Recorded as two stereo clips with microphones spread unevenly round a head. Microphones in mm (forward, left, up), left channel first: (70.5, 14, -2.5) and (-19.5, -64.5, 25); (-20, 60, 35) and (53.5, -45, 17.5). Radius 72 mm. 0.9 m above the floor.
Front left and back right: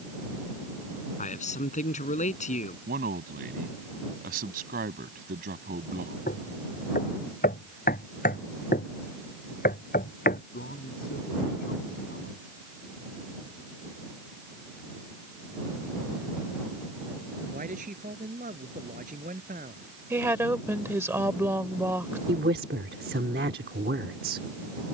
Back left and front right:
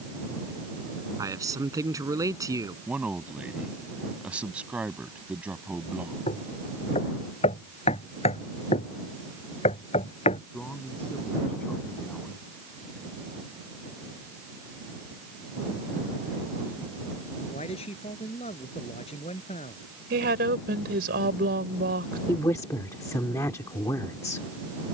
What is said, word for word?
I have something to relate to you. One old lady, a subscriber to the Jocko blog. Strong and civil chocolate hour. Why did she fall in love with the lodging when found? He had opened his oblong box. He whispered some magical words.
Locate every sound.
1.2 s a man speaking: 10° left
2.9 s a man speaking: 135° right
6.3 s knocking: 80° left
10.5 s a man speaking: 45° left
17.5 s a man speaking: 175° left
20.1 s a woman speaking: 70° right
22.3 s a woman speaking: 165° right